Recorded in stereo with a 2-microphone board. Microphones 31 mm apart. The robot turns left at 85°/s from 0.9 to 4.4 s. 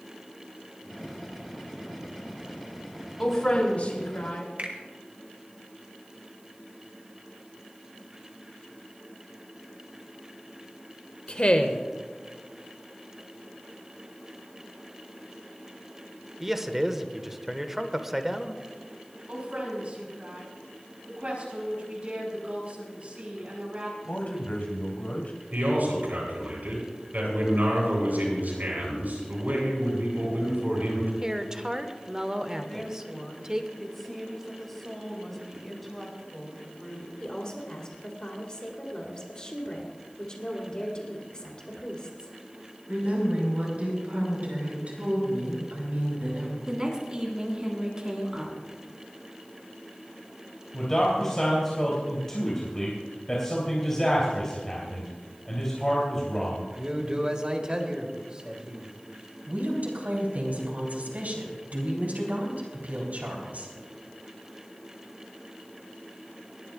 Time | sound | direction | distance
3.2 | a woman speaking | 175° left | 5 m
4.6 | a finger snap | 50° right (ahead or behind) | 1.9 m
11.3 | a woman speaking | 40° left (ahead or behind) | 1.0 m
16.4 | a man speaking | 10° right (ahead or behind) | 0.9 m
19.3 | a woman speaking | 45° right (ahead or behind) | 4.5 m
24.1 | a man speaking | 65° left (ahead or behind) | 3 m
25.5 | a man speaking | 80° right | 7 m
31.2 | a woman speaking | 20° right (ahead or behind) | 0.8 m
32.7 | a woman speaking | 10° left (ahead or behind) | 3.5 m
37.2 | a woman speaking | 35° left (ahead or behind) | 1.7 m
42.9 | a woman speaking | 50° right (ahead or behind) | 6.5 m
46.7 | a woman speaking | 25° right (ahead or behind) | 3 m
50.7 | a man speaking | 20° left (ahead or behind) | 3 m
56.8 | a man speaking | 30° right (ahead or behind) | 1.7 m
59.5 | a woman speaking | 65° right (ahead or behind) | 3.5 m